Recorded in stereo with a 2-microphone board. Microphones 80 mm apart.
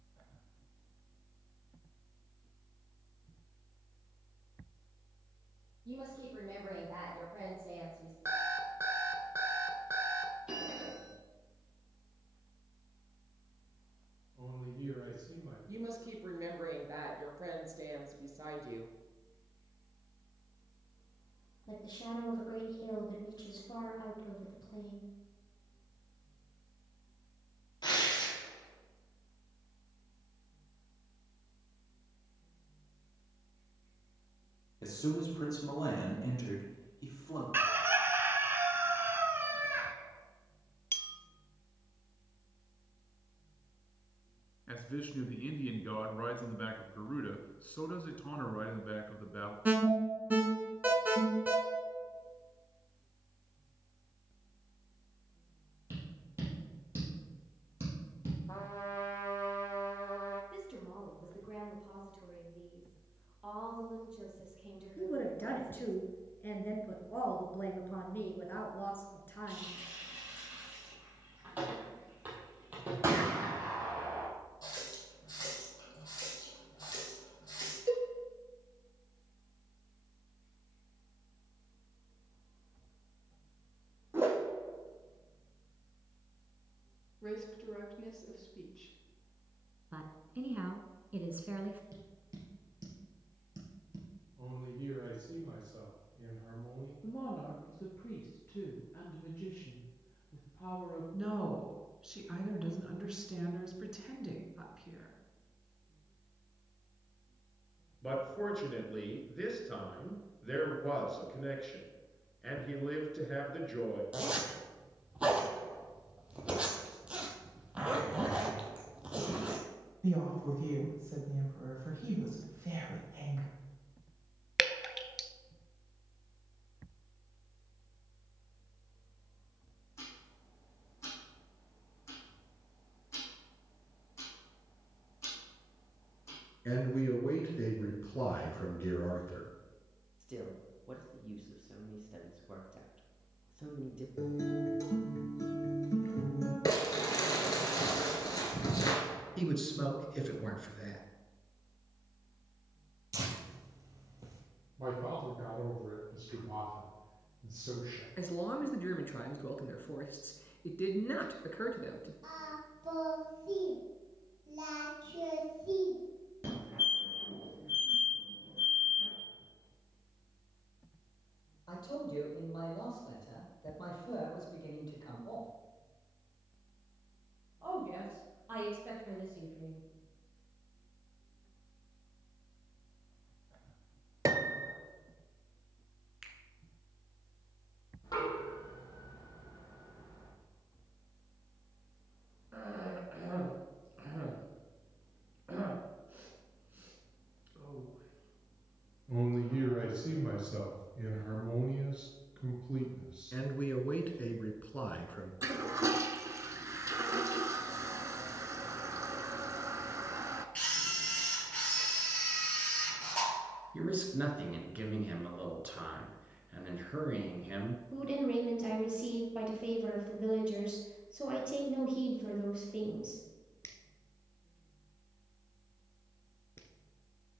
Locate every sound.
5.8 s a woman speaking: 60° right (ahead or behind), 4 m; by 8.2 s 15° right (ahead or behind), 4 m
8.2 s an alarm clock: 35° right (ahead or behind), 1.0 m
10.5 s a bell: 10° right (ahead or behind), 4 m
14.3 s a man speaking: 65° right (ahead or behind), 3.5 m
15.7 s a woman speaking: 45° right (ahead or behind), 1.9 m
21.7 s a woman speaking: 60° left (ahead or behind), 2.5 m
27.8 s tearing paper: 65° left (ahead or behind), 2.5 m
34.8 s a man speaking: 50° left (ahead or behind), 3 m
37.5 s a bird: 30° right (ahead or behind), 0.6 m
40.9 s a bell: 30° left (ahead or behind), 0.7 m
44.7 s a man speaking: 20° left (ahead or behind), 1.1 m
49.6 s an alarm: 20° right (ahead or behind), 1.2 m
55.9 s tapping: 35° right (ahead or behind), 4.5 m
58.5 s a trumpet: 40° left (ahead or behind), 1.3 m
60.5 s a woman speaking: 10° right (ahead or behind), 3 m
65.0 s a woman speaking: 25° left (ahead or behind), 2.0 m
69.5 s a running tap: 20° right (ahead or behind), 3.5 m
73.0 s a gunshot: 40° right (ahead or behind), 4 m
74.6 s a running tap: 55° left (ahead or behind), 3 m
77.9 s a cowbell: 50° right (ahead or behind), 2.5 m
84.1 s a whoosh: 30° right (ahead or behind), 2.5 m
87.2 s a woman speaking: 10° left (ahead or behind), 3 m
89.9 s a woman speaking: 20° right (ahead or behind), 1.2 m
91.9 s tapping: 45° right (ahead or behind), 3 m
94.4 s a man speaking: 65° right (ahead or behind), 3.5 m
97.0 s a woman speaking: 30° left (ahead or behind), 2.0 m
101.1 s a woman speaking: 10° right (ahead or behind), 1.9 m
108.0 s a man speaking: centre (ahead or behind), 2.5 m
114.1 s a zipper: 15° right (ahead or behind), 1.6 m
120.0 s a woman speaking: 35° right (ahead or behind), 4 m
124.6 s dripping: 5° right (ahead or behind), 0.7 m
130.0 s ticking: 35° left (ahead or behind), 4 m
136.7 s a man speaking: 35° left (ahead or behind), 1.5 m
140.2 s a man speaking: 15° right (ahead or behind), 2.5 m
144.2 s a guitar: 40° left (ahead or behind), 1.9 m
146.7 s crumpling: 50° left (ahead or behind), 2.5 m
149.4 s a man speaking: 5° left (ahead or behind), 2.0 m
153.1 s tearing paper: 50° right (ahead or behind), 1.9 m
154.8 s a man speaking: 50° right (ahead or behind), 3 m
158.2 s a man speaking: 25° left (ahead or behind), 1.2 m
162.2 s singing: 60° right (ahead or behind), 3.5 m
166.4 s a fire alarm: 30° right (ahead or behind), 3.5 m
171.7 s a man speaking: 60° left (ahead or behind), 4 m
177.6 s a woman speaking: 25° right (ahead or behind), 4 m
184.2 s a piano: 45° right (ahead or behind), 1.0 m
186.2 s a finger snap: 10° right (ahead or behind), 1.3 m
188.0 s knocking: 50° left (ahead or behind), 4 m
192.5 s a cough: 25° right (ahead or behind), 1.6 m
199.1 s a man speaking: 15° right (ahead or behind), 2.0 m
203.3 s a man speaking: 20° left (ahead or behind), 1.1 m
205.4 s a toilet flushing: 40° right (ahead or behind), 0.6 m
210.6 s a camera shutter: 15° left (ahead or behind), 2.5 m
213.7 s a man speaking: 20° right (ahead or behind), 2.0 m
217.9 s a woman speaking: 15° right (ahead or behind), 3 m
223.6 s a finger snap: 35° left (ahead or behind), 1.2 m